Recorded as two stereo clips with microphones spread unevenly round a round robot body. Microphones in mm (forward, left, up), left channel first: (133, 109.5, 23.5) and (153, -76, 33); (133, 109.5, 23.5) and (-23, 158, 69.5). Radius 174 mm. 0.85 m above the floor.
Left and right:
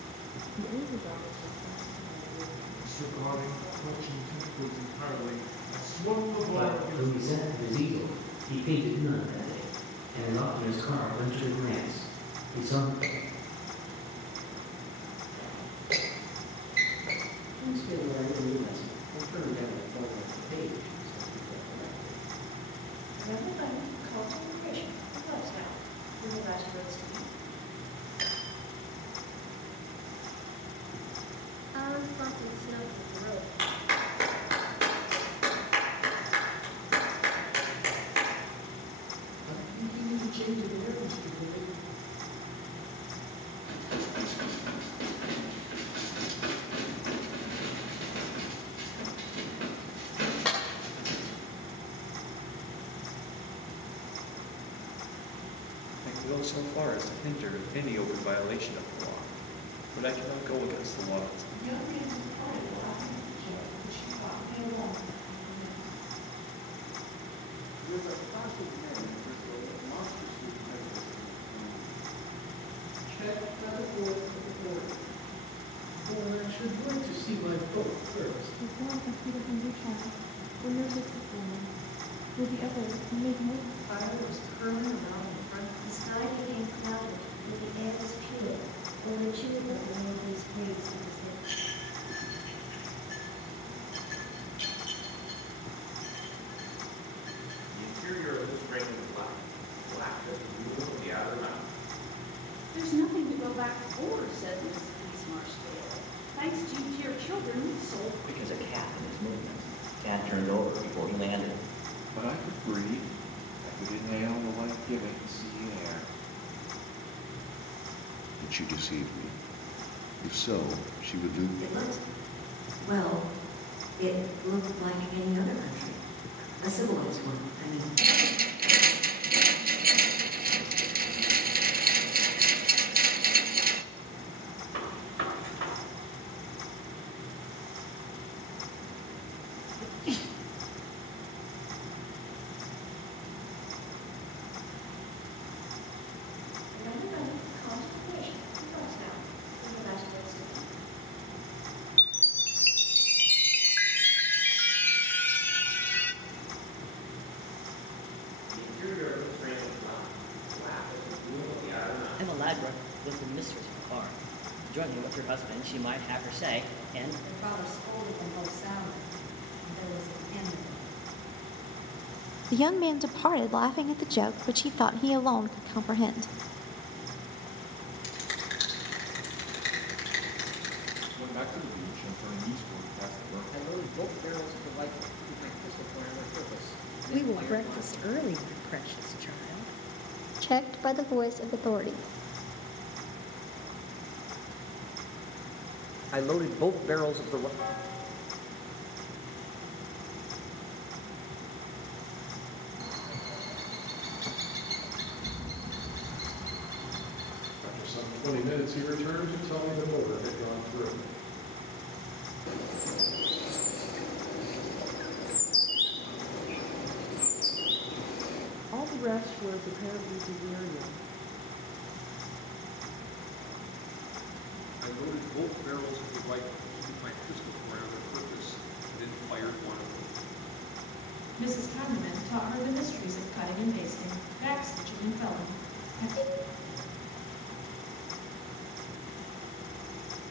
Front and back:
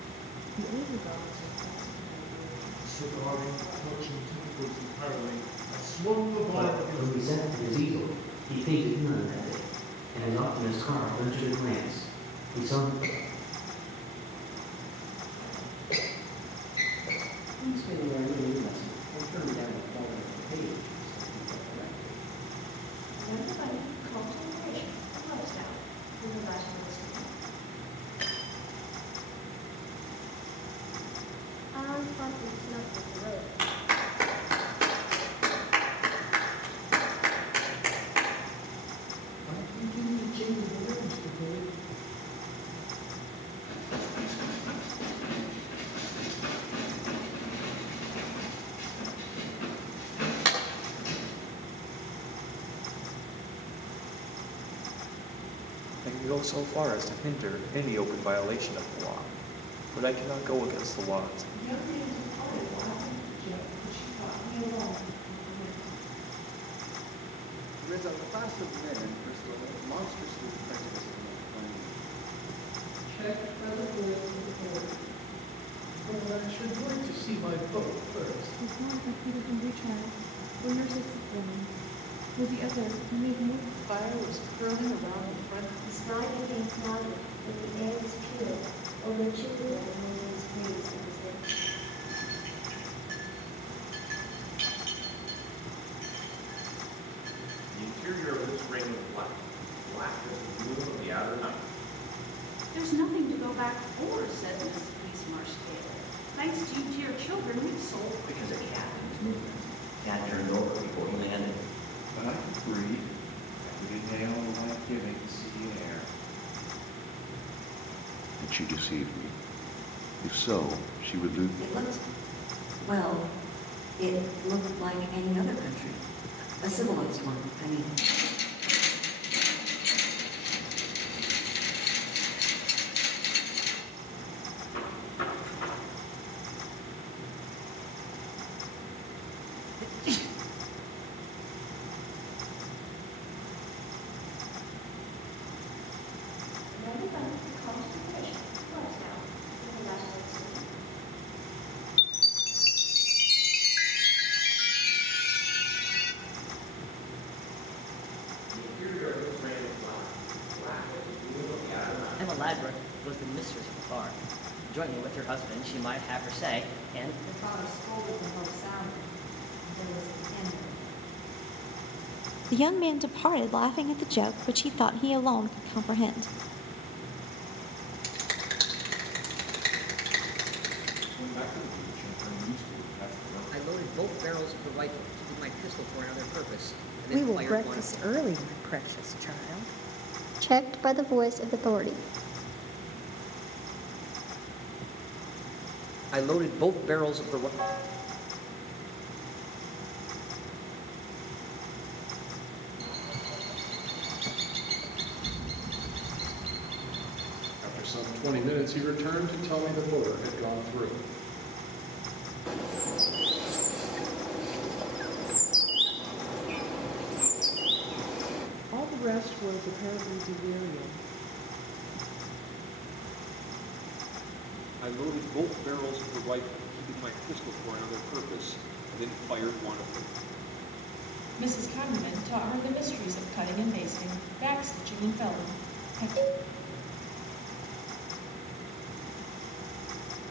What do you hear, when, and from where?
0.6 s a woman speaking: 155° right, 0.5 m; by 3.8 s 140° right, 2.5 m
2.8 s a man speaking: 140° right, 8 m
6.5 s a man speaking: 125° right, 4 m
13.0 s a squeak: 90° right, 3 m
17.6 s a man speaking: 95° right, 7 m
23.2 s a woman speaking: 70° right, 5 m
28.2 s cutlery clinking: 90° right, 4.5 m
31.7 s a woman speaking: 100° right, 1.2 m
33.6 s a clap: 135° right, 2.5 m
39.5 s a man speaking: 95° right, 3.5 m
43.6 s dishes clattering: 75° right, 2.5 m
50.5 s a clap: 175° right, 2.5 m
56.0 s a man speaking: 85° left, 1.9 m
61.5 s a woman speaking: 80° right, 6.5 m
67.8 s a man speaking: 150° left, 2 m
73.1 s a woman speaking: 145° right, 6.5 m
75.9 s a man speaking: 120° right, 4 m
78.6 s a woman speaking: straight behind, 1.1 m
83.7 s a woman speaking: 120° left, 3 m
85.8 s a woman speaking: 95° right, 7 m
91.4 s a clink: 160° right, 3 m
97.7 s a man speaking: 120° right, 6.5 m
102.7 s a woman speaking: 160° right, 2 m
108.2 s a man speaking: 40° right, 4.5 m
112.2 s a man speaking: 30° right, 1.7 m
118.4 s a man speaking: 60° left, 1.1 m
121.6 s a woman speaking: 125° right, 2.5 m
128.0 s a rattle: 35° right, 0.6 m
134.7 s a gunshot: 70° right, 3 m
139.8 s a sneeze: 175° right, 0.8 m
146.7 s a woman speaking: 85° right, 4 m
152.0 s a chime: 15° left, 0.9 m
158.5 s a man speaking: 80° right, 6 m
162.2 s a man speaking: 80° right, 1.1 m
167.2 s a woman speaking: 60° right, 5 m
172.5 s a woman speaking: 30° left, 0.6 m
178.0 s a finger snap: 130° left, 3 m
181.2 s a man speaking: 45° right, 1.8 m
183.5 s a man speaking: 150° left, 1.0 m
187.1 s a woman speaking: 80° left, 0.8 m
190.4 s a woman speaking: 85° left, 0.5 m
196.1 s a man speaking: 40° left, 1.0 m
197.6 s a piano: 125° left, 1.2 m
202.8 s a bird: 145° right, 0.7 m
207.6 s a man speaking: 145° left, 2.5 m
212.5 s a bird: 70° left, 1.7 m
218.7 s a woman speaking: 160° right, 0.7 m
224.8 s a man speaking: 110° left, 1.8 m
231.4 s a woman speaking: 120° left, 3.5 m
236.2 s a cowbell: 155° left, 2.0 m